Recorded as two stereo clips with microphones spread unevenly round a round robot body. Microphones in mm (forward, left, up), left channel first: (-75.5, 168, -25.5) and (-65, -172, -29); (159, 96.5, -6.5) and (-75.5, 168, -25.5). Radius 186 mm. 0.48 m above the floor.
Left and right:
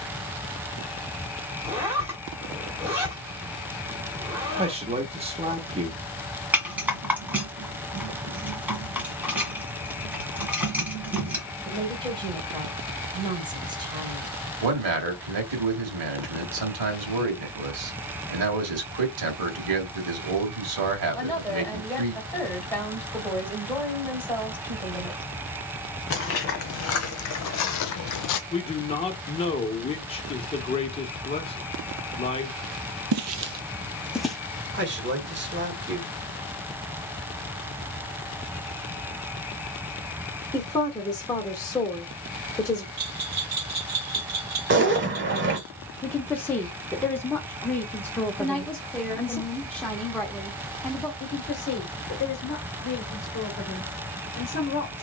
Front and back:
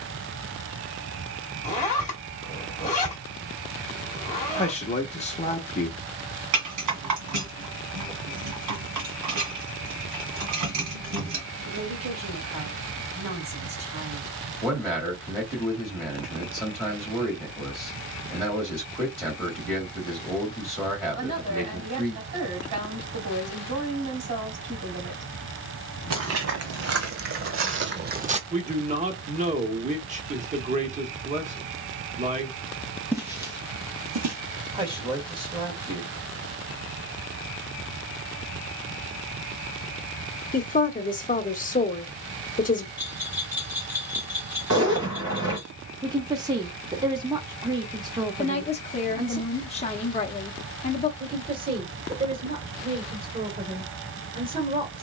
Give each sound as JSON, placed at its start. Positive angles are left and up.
{"t": 1.6, "sound": "a zipper", "azimuth_deg": -15, "distance_m": 1.3}
{"t": 4.6, "sound": "a man speaking", "azimuth_deg": -45, "distance_m": 0.7}
{"t": 6.5, "sound": "a rattle", "azimuth_deg": -175, "distance_m": 1.8}
{"t": 11.7, "sound": "a woman speaking", "azimuth_deg": -165, "distance_m": 1.6}
{"t": 14.6, "sound": "a man speaking", "azimuth_deg": -105, "distance_m": 1.7}
{"t": 21.1, "sound": "a woman speaking", "azimuth_deg": 180, "distance_m": 2.5}
{"t": 26.1, "sound": "footsteps", "azimuth_deg": 145, "distance_m": 1.9}
{"t": 28.5, "sound": "a man speaking", "azimuth_deg": 155, "distance_m": 1.0}
{"t": 33.1, "sound": "footsteps", "azimuth_deg": -110, "distance_m": 0.8}
{"t": 34.7, "sound": "a man speaking", "azimuth_deg": -135, "distance_m": 1.2}
{"t": 40.5, "sound": "a woman speaking", "azimuth_deg": 15, "distance_m": 0.9}
{"t": 43.0, "sound": "a bell", "azimuth_deg": -120, "distance_m": 2.0}
{"t": 44.7, "sound": "a zipper", "azimuth_deg": -145, "distance_m": 1.2}
{"t": 46.0, "sound": "a woman speaking", "azimuth_deg": 170, "distance_m": 0.7}
{"t": 48.4, "sound": "a woman speaking", "azimuth_deg": 10, "distance_m": 0.7}
{"t": 51.2, "sound": "a woman speaking", "azimuth_deg": 135, "distance_m": 1.2}